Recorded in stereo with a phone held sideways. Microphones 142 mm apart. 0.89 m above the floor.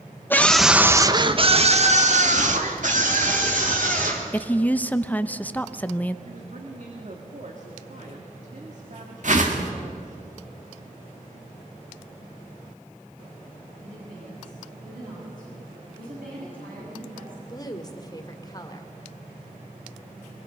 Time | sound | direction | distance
0.3 | a scream | 15° left (ahead or behind) | 1.0 m
4.3 | a woman speaking | 10° left (ahead or behind) | 0.6 m
6.2 | a woman speaking | 55° right (ahead or behind) | 1.7 m
9.2 | a whoosh | 60° right (ahead or behind) | 1.9 m
13.8 | a woman speaking | 80° right | 8 m
17.5 | a woman speaking | 30° left (ahead or behind) | 2 m